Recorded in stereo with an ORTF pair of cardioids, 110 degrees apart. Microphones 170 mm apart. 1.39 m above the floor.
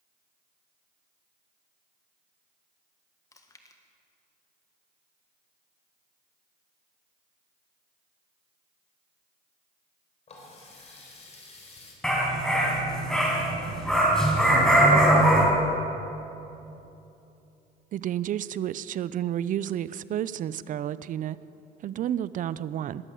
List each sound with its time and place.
3.3 s chewing: 20° left, 1.6 m
10.3 s a running tap: 40° left, 4 m
12.0 s a dog barking: 5° left, 3.5 m
17.9 s a woman speaking: 50° right, 0.5 m